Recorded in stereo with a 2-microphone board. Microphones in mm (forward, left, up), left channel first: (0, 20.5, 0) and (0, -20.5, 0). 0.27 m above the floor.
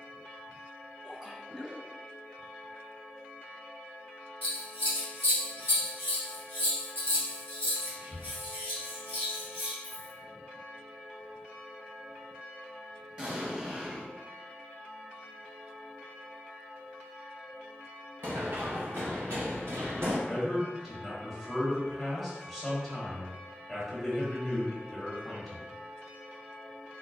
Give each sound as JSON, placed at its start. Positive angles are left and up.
{"t": 1.0, "sound": "a splash", "side_deg": -15, "distance_m": 1.1}
{"t": 4.4, "sound": "scissors", "side_deg": -60, "distance_m": 1.6}
{"t": 9.8, "sound": "a dropped coin", "side_deg": -45, "distance_m": 1.4}
{"t": 13.2, "sound": "an explosion", "side_deg": -25, "distance_m": 1.5}
{"t": 18.2, "sound": "running footsteps", "side_deg": -60, "distance_m": 1.3}
{"t": 20.3, "sound": "a man speaking", "side_deg": -5, "distance_m": 1.4}